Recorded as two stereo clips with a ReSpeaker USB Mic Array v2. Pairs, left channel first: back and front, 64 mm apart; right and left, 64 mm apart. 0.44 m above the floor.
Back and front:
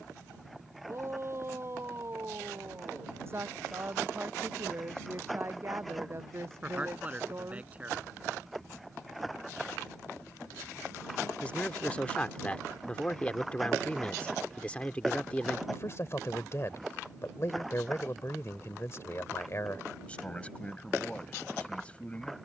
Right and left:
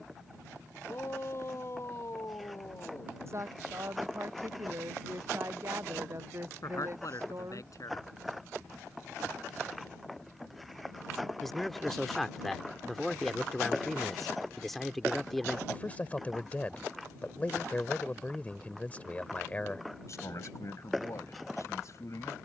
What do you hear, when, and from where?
0.8 s a shout: 45° right; by 3.1 s 50° right
3.3 s a woman speaking: 50° left
6.6 s a man speaking: 70° right
11.4 s a man speaking: 170° right
15.7 s a man speaking: 150° right
20.1 s a man speaking: 115° right